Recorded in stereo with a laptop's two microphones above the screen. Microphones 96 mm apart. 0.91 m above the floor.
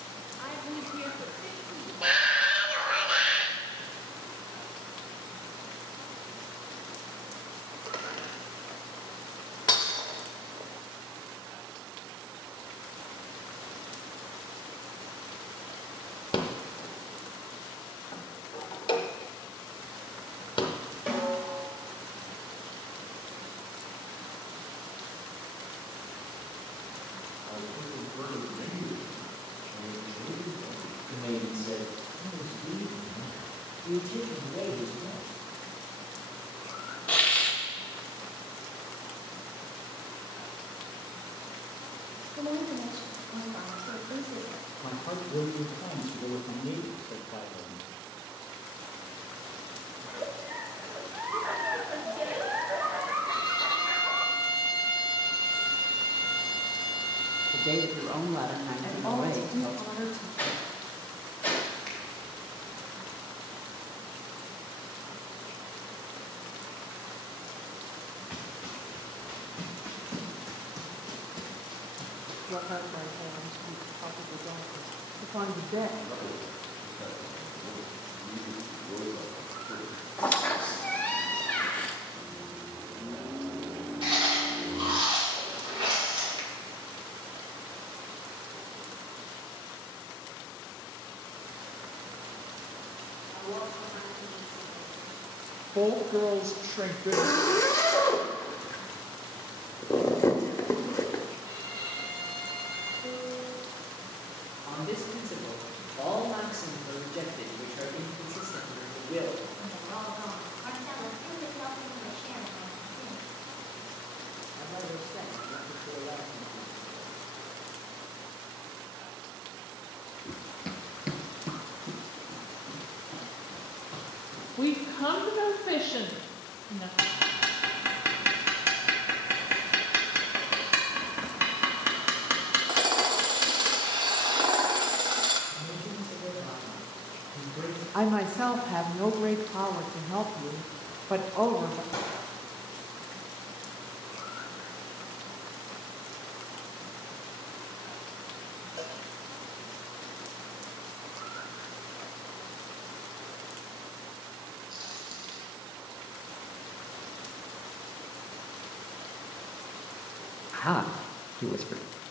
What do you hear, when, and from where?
0.4 s a woman speaking: 10° left (ahead or behind), 1.0 m; by 1.9 s 45° right (ahead or behind), 1.1 m
2.0 s a shout: 10° right (ahead or behind), 0.6 m
7.9 s a squeak: 55° right (ahead or behind), 1.0 m
9.7 s breaking glass: 45° left (ahead or behind), 0.8 m
16.3 s a rattle: 55° left (ahead or behind), 0.8 m
21.1 s a snare drum: 15° right (ahead or behind), 3 m
27.4 s a man speaking: 30° right (ahead or behind), 2.5 m
31.1 s a man speaking: 30° left (ahead or behind), 1.7 m
37.1 s a hiss: 15° left (ahead or behind), 1.0 m
42.4 s a woman speaking: 45° right (ahead or behind), 1.6 m
44.8 s a man speaking: 60° left (ahead or behind), 1.1 m
50.0 s a giggle: 20° right (ahead or behind), 0.8 m
53.3 s a violin: 45° left (ahead or behind), 0.5 m
57.5 s a woman speaking: 30° right (ahead or behind), 0.8 m
58.8 s a woman speaking: 15° left (ahead or behind), 1.5 m
60.4 s a whoosh: 20° left (ahead or behind), 1.0 m
61.9 s a finger snap: centre (ahead or behind), 1.6 m
68.3 s footsteps: 20° right (ahead or behind), 4 m; by 72.4 s 60° right (ahead or behind), 1.8 m
72.5 s a woman speaking: 45° right (ahead or behind), 1.0 m
76.0 s a man speaking: 5° right (ahead or behind), 1.3 m
80.2 s a squeak: 15° left (ahead or behind), 0.9 m
82.2 s a microwave: 30° right (ahead or behind), 1.9 m
84.0 s chewing: 60° right (ahead or behind), 2.5 m
86.4 s a finger snap: 55° right (ahead or behind), 1.8 m
93.3 s a woman speaking: 55° right (ahead or behind), 3 m
95.8 s a woman speaking: 30° right (ahead or behind), 1.0 m
97.1 s a zipper: 30° left (ahead or behind), 0.9 m
101.4 s a violin: 35° right (ahead or behind), 3 m
103.0 s a piano: 35° right (ahead or behind), 1.8 m
104.7 s a man speaking: 20° right (ahead or behind), 1.7 m
109.6 s a woman speaking: 5° right (ahead or behind), 3 m
114.5 s a man speaking: 55° right (ahead or behind), 2.0 m
120.2 s running footsteps: 20° left (ahead or behind), 1.0 m; by 124.5 s 55° right (ahead or behind), 3 m
124.6 s a woman speaking: 35° left (ahead or behind), 0.7 m
127.0 s ticking: 25° right (ahead or behind), 1.2 m
132.7 s hammering: 50° right (ahead or behind), 0.7 m
135.5 s a man speaking: 10° right (ahead or behind), 3.5 m
137.9 s a woman speaking: 15° right (ahead or behind), 0.9 m
141.9 s a gunshot: 35° left (ahead or behind), 1.5 m
148.8 s a cowbell: 35° right (ahead or behind), 0.6 m
154.7 s a crack: 50° right (ahead or behind), 2 m
160.5 s a man speaking: 15° left (ahead or behind), 0.5 m